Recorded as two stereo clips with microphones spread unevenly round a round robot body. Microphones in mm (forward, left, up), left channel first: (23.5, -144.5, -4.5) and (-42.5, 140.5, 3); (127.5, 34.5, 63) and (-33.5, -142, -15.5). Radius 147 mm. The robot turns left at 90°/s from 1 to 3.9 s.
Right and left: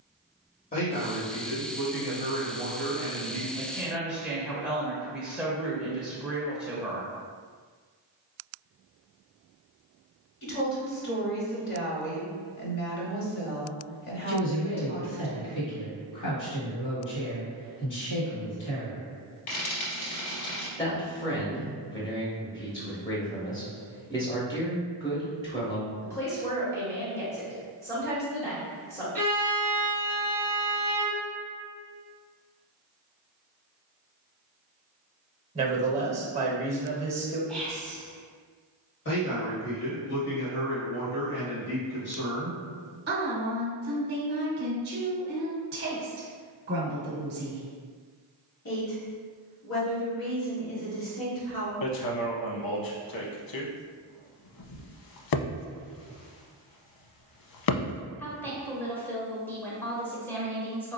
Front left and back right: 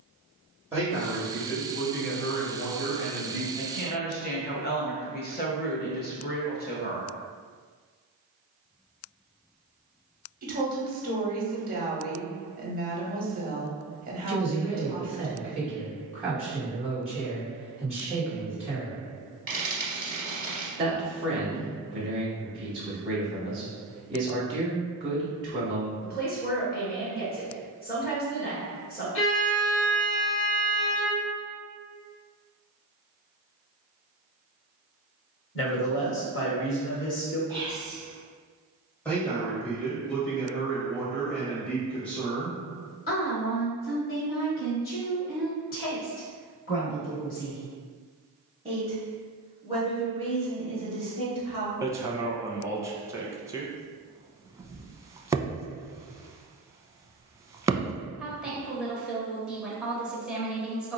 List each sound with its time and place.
0.7 s a man speaking: 105° right, 1.2 m; by 3.5 s 35° left, 1.2 m
3.5 s a woman speaking: 50° left, 0.9 m; by 7.1 s 20° left, 0.9 m
10.4 s a woman speaking: 115° right, 1.3 m
14.3 s a man speaking: 55° right, 1.9 m
19.5 s frying: 80° right, 1.9 m
20.8 s a man speaking: 145° right, 1.1 m
26.0 s a woman speaking: 5° right, 1.4 m
29.1 s a violin: 5° left, 0.9 m
35.5 s a man speaking: 60° left, 0.9 m
37.5 s whispering: 165° right, 1.6 m
39.0 s a man speaking: 55° right, 1.8 m
43.1 s a woman speaking: 100° left, 1.0 m
48.6 s a woman speaking: 90° right, 1.4 m
51.8 s hammering: 55° right, 0.6 m
58.2 s a woman speaking: 145° right, 0.9 m